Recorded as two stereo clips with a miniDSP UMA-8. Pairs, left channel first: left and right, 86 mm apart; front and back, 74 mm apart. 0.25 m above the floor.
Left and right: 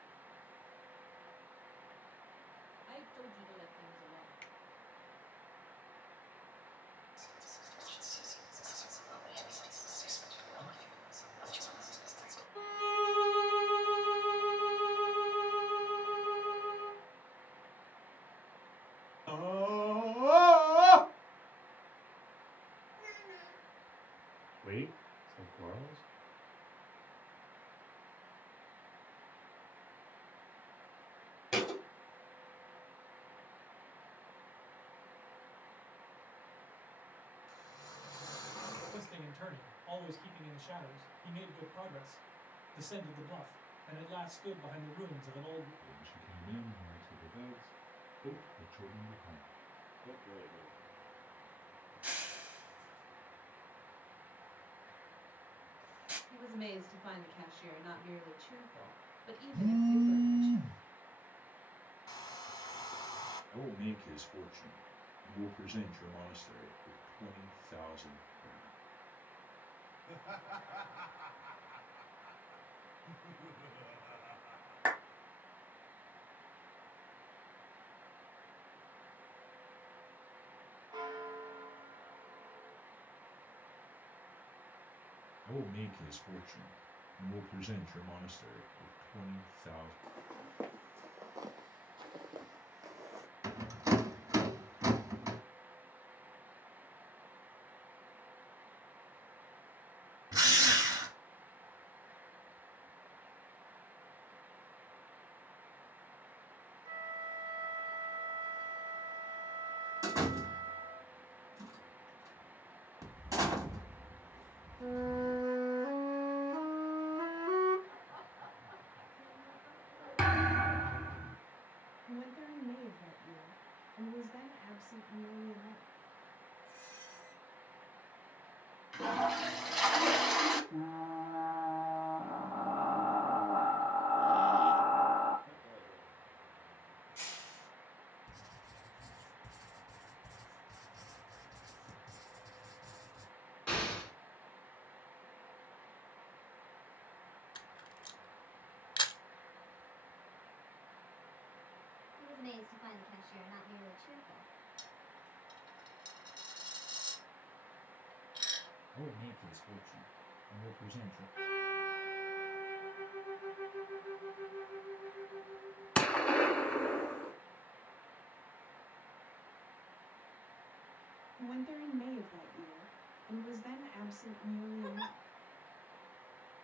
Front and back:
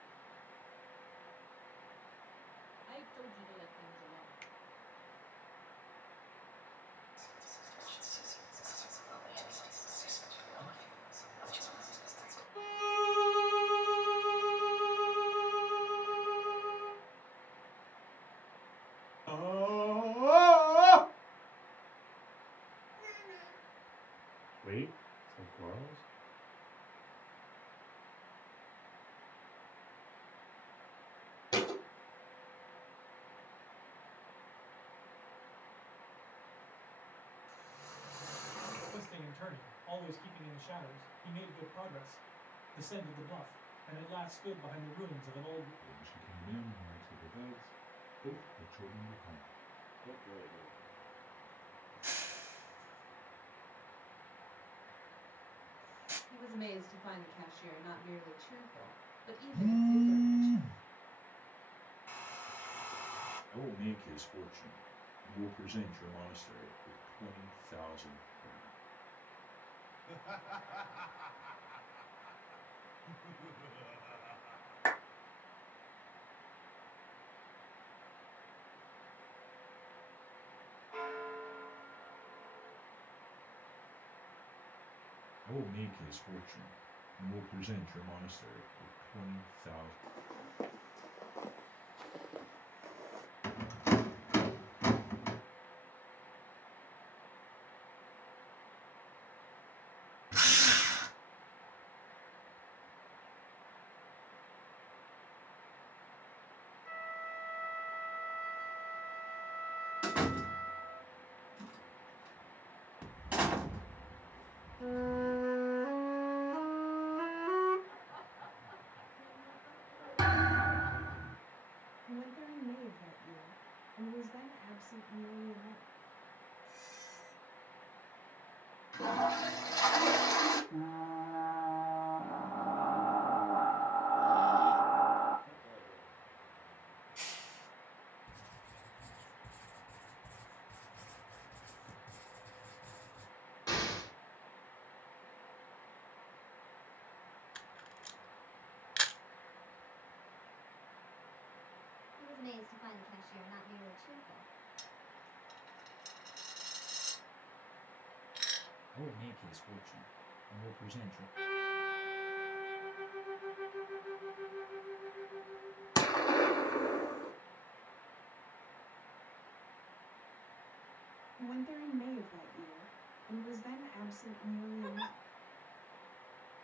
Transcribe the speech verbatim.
I told you to let things alone. Wait, some squirrels? Twisting and turning, always keeping in the shadows, he made good progress, descended the bluff, and at last stood behind the ruins of an old... When she came in and went to their beds, both the children were gone. What did I do? He was amazed to find the cashier not merely cheerful, but even exuberant. I will make his fortune, and will present your monastery with twenty thousand crowns. I will make his fortune, and will present your monastery with twenty thousand. He went there in May of that year, and was then absent nearly a month. What did I do? He was amazed to find the cashier not merely cheerful. I will make his fortune, and will present your... He went there in May of that year, and was then absent nearly a month.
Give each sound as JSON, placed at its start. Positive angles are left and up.
{"t": 2.9, "sound": "a woman speaking", "azimuth_deg": -140, "distance_m": 1.3}
{"t": 4.4, "sound": "a finger snap", "azimuth_deg": 40, "distance_m": 0.7}
{"t": 7.2, "sound": "whispering", "azimuth_deg": -10, "distance_m": 1.4}
{"t": 12.6, "sound": "a violin", "azimuth_deg": 20, "distance_m": 1.5}
{"t": 19.3, "sound": "a scream", "azimuth_deg": -35, "distance_m": 1.4}
{"t": 22.9, "sound": "a child speaking", "azimuth_deg": -140, "distance_m": 1.2}
{"t": 24.6, "sound": "a man speaking", "azimuth_deg": -25, "distance_m": 1.3}
{"t": 31.5, "sound": "a thud", "azimuth_deg": 0, "distance_m": 1.9}
{"t": 37.5, "sound": "a whoosh", "azimuth_deg": 50, "distance_m": 0.8}
{"t": 38.9, "sound": "a man speaking", "azimuth_deg": -10, "distance_m": 1.8}
{"t": 45.8, "sound": "a man speaking", "azimuth_deg": -145, "distance_m": 1.6}
{"t": 50.0, "sound": "a rattle", "azimuth_deg": -150, "distance_m": 0.6}
{"t": 56.3, "sound": "a woman speaking", "azimuth_deg": -5, "distance_m": 2.0}
{"t": 59.5, "sound": "a phone buzzing", "azimuth_deg": -80, "distance_m": 1.4}
{"t": 62.1, "sound": "a hair dryer", "azimuth_deg": 60, "distance_m": 0.5}
{"t": 63.5, "sound": "a man speaking", "azimuth_deg": 25, "distance_m": 1.5}
{"t": 70.1, "sound": "laughter", "azimuth_deg": -65, "distance_m": 1.2}
{"t": 74.8, "sound": "a clap", "azimuth_deg": -30, "distance_m": 1.2}
{"t": 80.9, "sound": "a bell", "azimuth_deg": -80, "distance_m": 0.8}
{"t": 85.5, "sound": "a man speaking", "azimuth_deg": 160, "distance_m": 1.3}
{"t": 90.0, "sound": "footsteps", "azimuth_deg": -15, "distance_m": 1.2}
{"t": 93.4, "sound": "a rattle", "azimuth_deg": -50, "distance_m": 0.6}
{"t": 100.3, "sound": "a drill", "azimuth_deg": -130, "distance_m": 1.5}
{"t": 106.8, "sound": "a flute", "azimuth_deg": -75, "distance_m": 0.9}
{"t": 110.0, "sound": "a door slam", "azimuth_deg": -115, "distance_m": 1.3}
{"t": 114.8, "sound": "a flute", "azimuth_deg": -100, "distance_m": 0.7}
{"t": 117.9, "sound": "laughter", "azimuth_deg": -55, "distance_m": 1.2}
{"t": 120.2, "sound": "a thud", "azimuth_deg": -170, "distance_m": 1.1}
{"t": 122.1, "sound": "a woman speaking", "azimuth_deg": 170, "distance_m": 1.1}
{"t": 126.7, "sound": "a squeak", "azimuth_deg": 25, "distance_m": 1.1}
{"t": 128.9, "sound": "a toilet flushing", "azimuth_deg": -5, "distance_m": 0.7}
{"t": 130.7, "sound": "frying", "azimuth_deg": -15, "distance_m": 1.2}
{"t": 135.5, "sound": "a rattle", "azimuth_deg": 55, "distance_m": 1.6}
{"t": 138.3, "sound": "writing", "azimuth_deg": -60, "distance_m": 1.2}
{"t": 143.7, "sound": "an explosion", "azimuth_deg": 15, "distance_m": 1.4}
{"t": 147.6, "sound": "a camera shutter", "azimuth_deg": 75, "distance_m": 0.5}
{"t": 152.2, "sound": "a woman speaking", "azimuth_deg": 20, "distance_m": 1.9}
{"t": 154.8, "sound": "a dropped coin", "azimuth_deg": -100, "distance_m": 1.5}
{"t": 158.9, "sound": "a man speaking", "azimuth_deg": 85, "distance_m": 1.1}
{"t": 161.3, "sound": "a trumpet", "azimuth_deg": 105, "distance_m": 0.8}
{"t": 165.9, "sound": "a gunshot", "azimuth_deg": 15, "distance_m": 0.6}
{"t": 171.4, "sound": "a woman speaking", "azimuth_deg": -10, "distance_m": 2.0}
{"t": 174.8, "sound": "a giggle", "azimuth_deg": -100, "distance_m": 2.0}